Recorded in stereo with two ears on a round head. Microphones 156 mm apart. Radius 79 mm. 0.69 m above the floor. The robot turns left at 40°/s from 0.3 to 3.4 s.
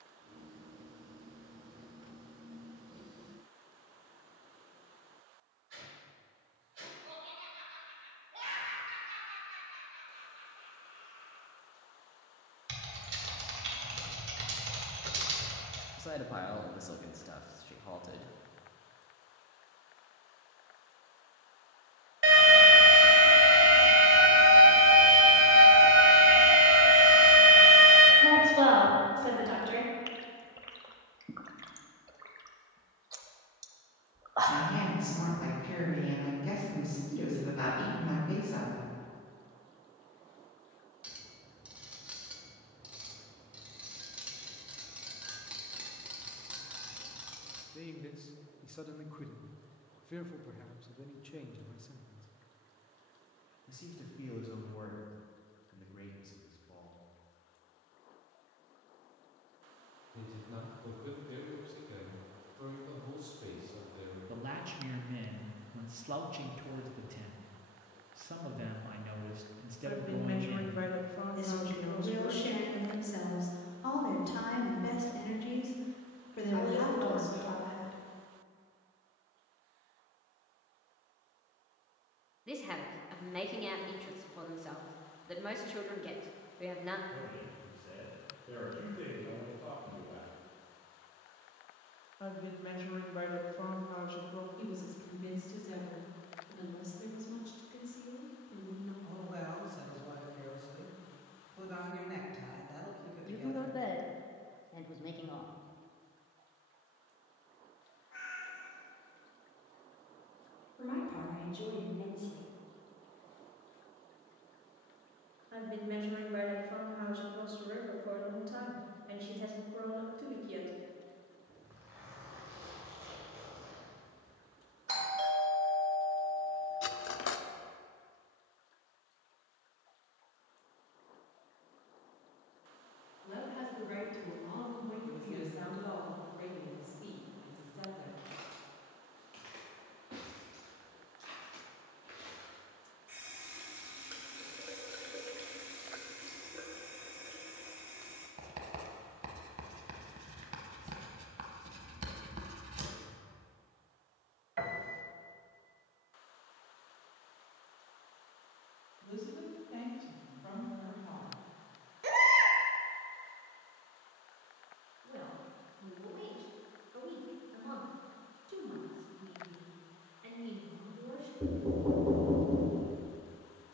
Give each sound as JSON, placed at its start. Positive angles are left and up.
{"t": 5.7, "sound": "a whoosh", "side_deg": -80, "distance_m": 2.5}
{"t": 7.0, "sound": "laughter", "side_deg": -40, "distance_m": 2.5}
{"t": 12.7, "sound": "typing on a keyboard", "side_deg": -75, "distance_m": 1.4}
{"t": 16.0, "sound": "a man speaking", "side_deg": 20, "distance_m": 0.6}
{"t": 22.2, "sound": "an alarm", "side_deg": -65, "distance_m": 2.5}
{"t": 28.2, "sound": "a woman speaking", "side_deg": -35, "distance_m": 1.8}
{"t": 30.1, "sound": "a gasp", "side_deg": -20, "distance_m": 0.6}
{"t": 34.5, "sound": "a woman speaking", "side_deg": 25, "distance_m": 3.0}
{"t": 41.0, "sound": "a clink", "side_deg": -10, "distance_m": 0.7}
{"t": 47.7, "sound": "a man speaking", "side_deg": 5, "distance_m": 0.6}
{"t": 53.7, "sound": "a man speaking", "side_deg": 25, "distance_m": 1.1}
{"t": 60.1, "sound": "a man speaking", "side_deg": -25, "distance_m": 1.6}
{"t": 64.3, "sound": "a man speaking", "side_deg": -45, "distance_m": 0.9}
{"t": 69.8, "sound": "a woman speaking", "side_deg": 50, "distance_m": 1.0}
{"t": 71.3, "sound": "a woman speaking", "side_deg": 60, "distance_m": 1.9}
{"t": 76.5, "sound": "a woman speaking", "side_deg": 60, "distance_m": 2.5}
{"t": 82.5, "sound": "a woman speaking", "side_deg": -5, "distance_m": 1.0}
{"t": 87.1, "sound": "a man speaking", "side_deg": 10, "distance_m": 3.5}
{"t": 92.2, "sound": "a woman speaking", "side_deg": 25, "distance_m": 1.1}
{"t": 94.6, "sound": "a woman speaking", "side_deg": 45, "distance_m": 2.0}
{"t": 99.0, "sound": "a man speaking", "side_deg": 0, "distance_m": 3.0}
{"t": 103.3, "sound": "a woman speaking", "side_deg": 20, "distance_m": 0.8}
{"t": 108.1, "sound": "a cat meowing", "side_deg": 65, "distance_m": 1.0}
{"t": 110.8, "sound": "a woman speaking", "side_deg": 30, "distance_m": 2.5}
{"t": 115.5, "sound": "a woman speaking", "side_deg": -55, "distance_m": 1.8}
{"t": 121.5, "sound": "a zipper", "side_deg": -15, "distance_m": 2.0}
{"t": 124.9, "sound": "a doorbell", "side_deg": -40, "distance_m": 1.8}
{"t": 126.8, "sound": "cutlery clinking", "side_deg": 80, "distance_m": 0.5}
{"t": 133.2, "sound": "a woman speaking", "side_deg": 50, "distance_m": 3.0}
{"t": 135.0, "sound": "a woman speaking", "side_deg": 45, "distance_m": 1.9}
{"t": 138.2, "sound": "footsteps", "side_deg": -45, "distance_m": 2.5}
{"t": 143.1, "sound": "a running tap", "side_deg": -10, "distance_m": 1.0}
{"t": 148.4, "sound": "writing", "side_deg": -40, "distance_m": 0.9}
{"t": 154.6, "sound": "a piano", "side_deg": -55, "distance_m": 0.8}
{"t": 159.0, "sound": "a woman speaking", "side_deg": 30, "distance_m": 3.5}
{"t": 162.0, "sound": "a baby crying", "side_deg": -65, "distance_m": 1.3}
{"t": 165.0, "sound": "a woman speaking", "side_deg": -70, "distance_m": 2.0}
{"t": 171.4, "sound": "knocking", "side_deg": -25, "distance_m": 2.0}